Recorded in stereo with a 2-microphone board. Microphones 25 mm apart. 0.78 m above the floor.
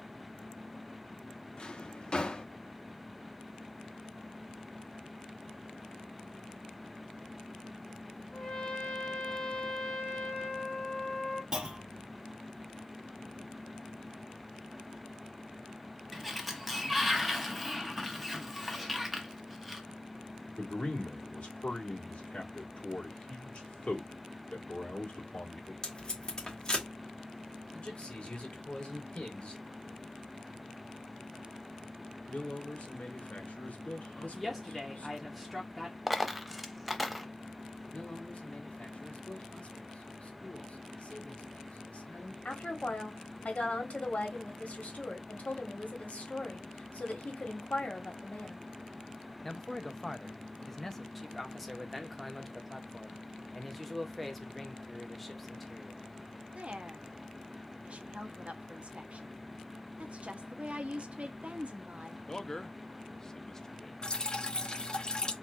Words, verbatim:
The green man was hurrying his captive toward a huge thoat that browsed upon the open. Gypsies use it to poison pigs. Mill owners and manufacturers built hospitals. Yesterday, I have struck that. Mill owners and manufacturers built hospitals, schools, savings banks. After a while, I got onto the wagon with Mister Stewart and told him Elizabeth's story so that he could inquire about the man. Now, before I go farther, it is necessary. The chief officer would then climb onto the platform, and his usual phrase would ring through the ship's interior. There. She held it up for inspection. That's just the way I used to make bends in mine. Dogger, said Mister James.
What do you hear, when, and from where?
1.6 s a drawer: 35° left (ahead or behind), 0.6 m
8.3 s a trumpet: 40° left (ahead or behind), 1.4 m
11.5 s a clunk: 25° right (ahead or behind), 1.1 m
16.1 s a sliding door: centre (ahead or behind), 0.8 m
20.6 s a man speaking: 65° left (ahead or behind), 1.4 m
25.8 s tape being pulled: 35° left (ahead or behind), 1.7 m
27.7 s a man speaking: 50° left (ahead or behind), 2.5 m
32.3 s a man speaking: 80° left, 2.0 m
34.2 s a woman speaking: 5° left (ahead or behind), 0.9 m
36.1 s a dropped coin: 5° right (ahead or behind), 0.6 m
37.9 s a man speaking: 60° left (ahead or behind), 1.4 m
42.5 s a woman speaking: 70° left (ahead or behind), 1.7 m
49.4 s a man speaking: 15° left (ahead or behind), 0.5 m
51.1 s a man speaking: 5° left (ahead or behind), 0.9 m
56.5 s a woman speaking: 50° right (ahead or behind), 0.7 m
62.3 s a man speaking: 25° left (ahead or behind), 0.5 m
64.0 s dripping: 25° left (ahead or behind), 0.6 m